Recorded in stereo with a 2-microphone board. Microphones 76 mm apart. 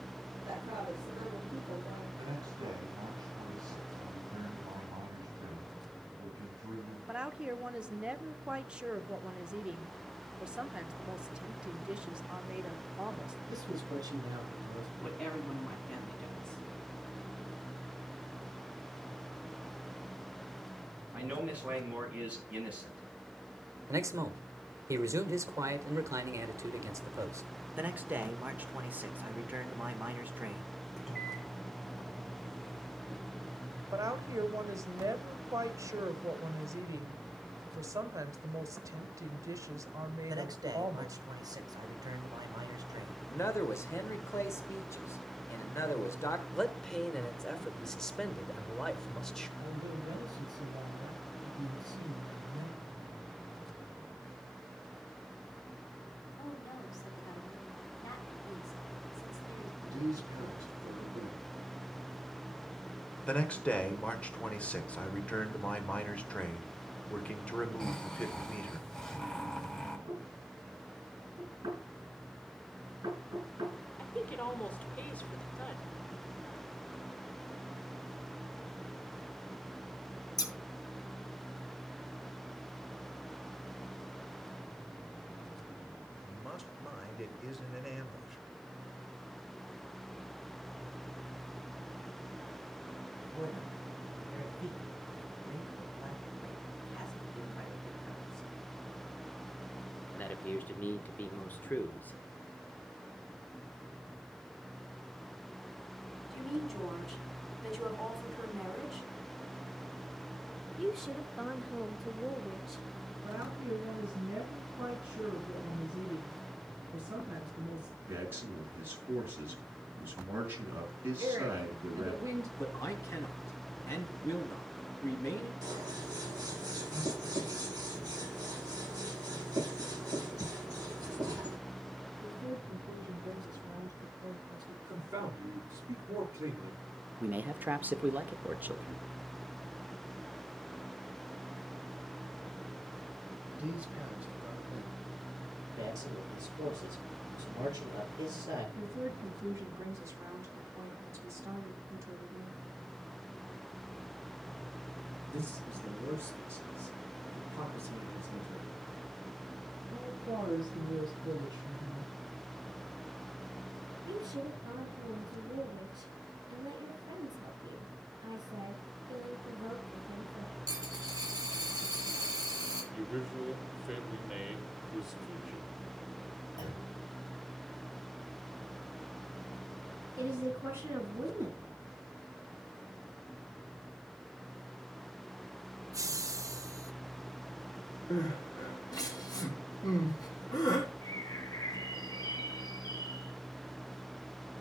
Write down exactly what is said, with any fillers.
That probably some little people there. Next day, but out here, one is never quite sure of what one is eating, or sometimes the most tempting dishes are made of almost. This was what you know, what everyone in my family does. I know Miss Langmore is innocent. The next moment, he resumed his quiet and reclining attitude against the post. The next day, March twenty-sixth, I returned to my miner's trade. But out here, one is never quite sure of what one is eating, for sometimes the most tempting dishes are made of almonds. The next day, March twenty-sixth, I returned to my miner's trade. Another was Henry Clay's speeches, and another was Doctor Let Pain and its effort be suspended under life must show. The next day, March twenty-sixth, I returned to my miner's trade, working to remove the fifth meter. I think it almost pays for the cut. You must mind it isn't an ambush. That appears to me to be most truths. Do you mean, George, that you have offered her marriage? You should have gone home to Woolwich. But out here, one is never quite sure of what one is eating. For sometimes the most... Jackson with his forces was marching up his side of the red. Wind, but I cannot and will not remain. Confound you, speak more clearly. We may have traps if we like it, Lord Chiltern. These parents are Jackson with his forces was marching up his side. The third conclusion brings us round to the point once we started into the room. This is the worst species. Hypocrisy is never. How far is the nearest village from here? You should have gone home to Woolwich and let your friends help you, I said, feeling provoked with him for the original family name was Fuji. It is a question of women. Mm.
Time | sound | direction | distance
0.5 | a woman speaking | 45° right (ahead or behind) | 5.5 m
2.2 | a man speaking | 65° right (ahead or behind) | 3 m
7.1 | a woman speaking | 15° right (ahead or behind) | 0.7 m
13.5 | a man speaking | 60° right (ahead or behind) | 4.5 m
15.0 | a woman speaking | 5° left (ahead or behind) | 3.5 m
21.1 | a man speaking | 15° right (ahead or behind) | 4.5 m
23.9 | a man speaking | 45° right (ahead or behind) | 1.2 m
27.8 | a man speaking | 25° right (ahead or behind) | 1.2 m
31.0 | a microwave | 5° right (ahead or behind) | 2.5 m
33.9 | a woman speaking | 50° right (ahead or behind) | 1.2 m
40.3 | a man speaking | 65° right (ahead or behind) | 1.9 m
43.3 | a man speaking | 40° left (ahead or behind) | 1.6 m
46.5 | a man speaking | 5° left (ahead or behind) | 1.2 m
49.6 | a man speaking | 60° right (ahead or behind) | 5.5 m
56.4 | a woman speaking | 50° left (ahead or behind) | 3.5 m
59.8 | a man speaking | 50° right (ahead or behind) | 7 m
63.2 | a man speaking | 15° left (ahead or behind) | 1.6 m
67.8 | snoring | 10° left (ahead or behind) | 1.5 m
70.1 | knocking | 65° right (ahead or behind) | 6 m
74.0 | a woman speaking | 20° left (ahead or behind) | 1.5 m
80.4 | scissors | 65° left (ahead or behind) | 2 m
86.2 | a man speaking | 5° right (ahead or behind) | 1.4 m
93.2 | a man speaking | centre (ahead or behind) | 3 m
100.1 | a man speaking | 25° left (ahead or behind) | 0.7 m
106.3 | a woman speaking | centre (ahead or behind) | 3.5 m
110.8 | a woman speaking | centre (ahead or behind) | 0.7 m
113.2 | a woman speaking | 30° right (ahead or behind) | 5 m
118.1 | a man speaking | 30° right (ahead or behind) | 5.5 m
121.2 | a woman speaking | 45° right (ahead or behind) | 8 m
122.6 | a man speaking | 40° left (ahead or behind) | 3 m
125.6 | scissors | 50° right (ahead or behind) | 8.5 m
132.2 | a woman speaking | 60° right (ahead or behind) | 9 m
134.8 | a man speaking | 40° right (ahead or behind) | 8 m
137.2 | a man speaking | 25° right (ahead or behind) | 0.8 m
143.5 | a man speaking | 15° right (ahead or behind) | 2 m
145.8 | a man speaking | 45° right (ahead or behind) | 9.5 m
148.8 | a woman speaking | 40° right (ahead or behind) | 4.5 m
155.3 | a man speaking | 30° right (ahead or behind) | 5 m
159.9 | a woman speaking | 65° right (ahead or behind) | 9 m
164.1 | a woman speaking | 70° right (ahead or behind) | 4.5 m
170.7 | a dropped coin | 60° right (ahead or behind) | 4.5 m
172.9 | a man speaking | 5° right (ahead or behind) | 1.4 m
176.6 | a clunk | 55° right (ahead or behind) | 10 m
180.2 | a woman speaking | 30° right (ahead or behind) | 5.5 m
185.9 | laughter | 55° right (ahead or behind) | 1.4 m
188.1 | crying | 60° left (ahead or behind) | 3.5 m
191.0 | a bird | 55° left (ahead or behind) | 1.6 m